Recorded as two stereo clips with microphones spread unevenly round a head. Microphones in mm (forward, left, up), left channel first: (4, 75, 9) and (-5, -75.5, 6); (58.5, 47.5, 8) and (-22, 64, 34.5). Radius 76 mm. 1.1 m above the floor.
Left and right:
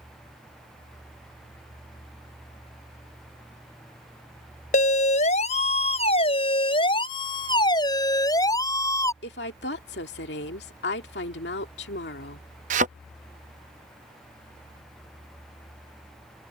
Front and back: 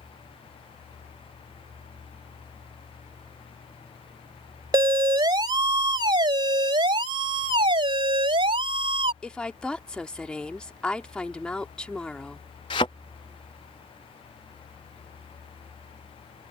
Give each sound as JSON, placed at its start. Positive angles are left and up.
{"t": 4.7, "sound": "a siren", "azimuth_deg": 130}
{"t": 9.2, "sound": "a woman speaking", "azimuth_deg": 70}
{"t": 12.7, "sound": "a thud", "azimuth_deg": -70}